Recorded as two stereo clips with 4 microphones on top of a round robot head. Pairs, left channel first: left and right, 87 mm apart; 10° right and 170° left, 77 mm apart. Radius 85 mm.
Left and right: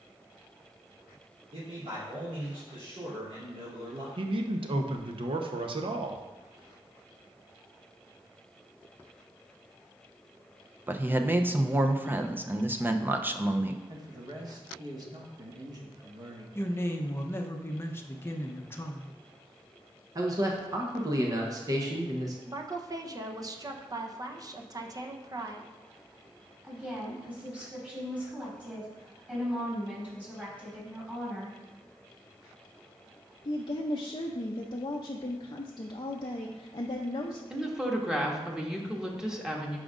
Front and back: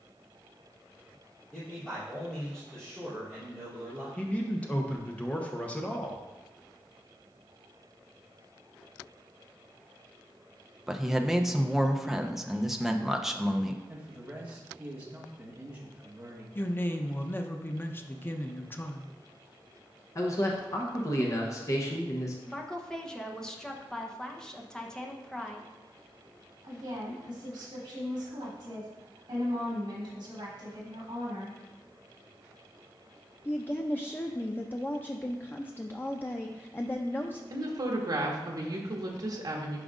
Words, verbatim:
He needn't open the door for us at all. But he had made some warm friends, and this meant much among the... And for the rest, he has not been injured from learning. Your name will never be mentioned again in your trial. I was left awkwardly enough stationed in this... Barkilphedro was struck by a flash of titanic pride. Again, a subscription was collected, and a monument was erected in her honor. He again assured me that the watch had been constant all day, and that no... In the photograph of a Eucalyptus Avenue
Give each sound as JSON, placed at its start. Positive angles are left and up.
{"t": 1.5, "sound": "a man speaking", "azimuth_deg": -95, "distance_m": 3.0}
{"t": 4.2, "sound": "a man speaking", "azimuth_deg": -85, "distance_m": 0.8}
{"t": 10.9, "sound": "a man speaking", "azimuth_deg": -110, "distance_m": 0.6}
{"t": 13.9, "sound": "a man speaking", "azimuth_deg": -120, "distance_m": 1.5}
{"t": 16.6, "sound": "a man speaking", "azimuth_deg": 40, "distance_m": 0.7}
{"t": 20.1, "sound": "a man speaking", "azimuth_deg": -50, "distance_m": 0.9}
{"t": 22.4, "sound": "a woman speaking", "azimuth_deg": -90, "distance_m": 0.8}
{"t": 26.6, "sound": "a woman speaking", "azimuth_deg": -165, "distance_m": 3.0}
{"t": 33.5, "sound": "a woman speaking", "azimuth_deg": 55, "distance_m": 0.5}
{"t": 37.5, "sound": "a woman speaking", "azimuth_deg": -170, "distance_m": 1.4}